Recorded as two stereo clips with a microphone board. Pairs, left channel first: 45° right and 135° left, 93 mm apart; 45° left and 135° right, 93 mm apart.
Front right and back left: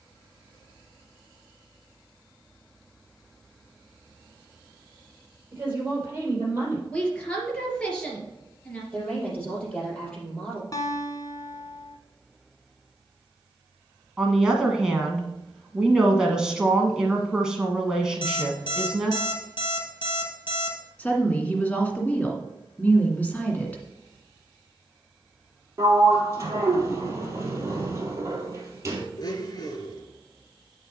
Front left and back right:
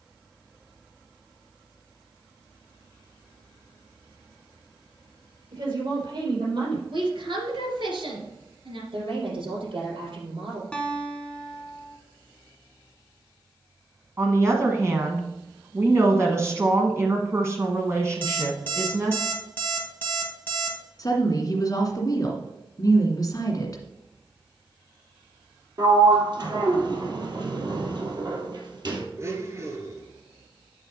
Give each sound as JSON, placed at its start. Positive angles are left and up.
{"t": 5.5, "sound": "a woman speaking", "azimuth_deg": -160, "distance_m": 4.0}
{"t": 6.9, "sound": "a woman speaking", "azimuth_deg": -120, "distance_m": 3.0}
{"t": 8.9, "sound": "a woman speaking", "azimuth_deg": -125, "distance_m": 4.5}
{"t": 10.7, "sound": "a guitar", "azimuth_deg": -30, "distance_m": 1.0}
{"t": 14.2, "sound": "a woman speaking", "azimuth_deg": -150, "distance_m": 1.1}
{"t": 18.2, "sound": "an alarm clock", "azimuth_deg": -25, "distance_m": 3.0}
{"t": 21.0, "sound": "a woman speaking", "azimuth_deg": 20, "distance_m": 2.0}
{"t": 25.8, "sound": "a sliding door", "azimuth_deg": -170, "distance_m": 1.7}
{"t": 29.2, "sound": "a blender", "azimuth_deg": -80, "distance_m": 1.3}